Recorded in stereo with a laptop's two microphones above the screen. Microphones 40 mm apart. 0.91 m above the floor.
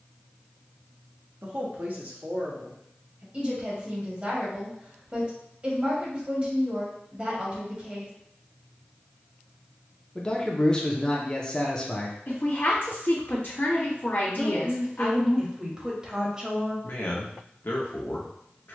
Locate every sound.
1.4 s a woman speaking: 55° right (ahead or behind), 1.1 m; by 3.2 s 50° right (ahead or behind), 2.5 m
3.3 s a woman speaking: 35° right (ahead or behind), 1.7 m
10.2 s a man speaking: 20° left (ahead or behind), 0.5 m
12.3 s a woman speaking: 45° left (ahead or behind), 1.4 m
14.4 s a woman speaking: 15° right (ahead or behind), 1.3 m
16.8 s a man speaking: 55° left (ahead or behind), 0.9 m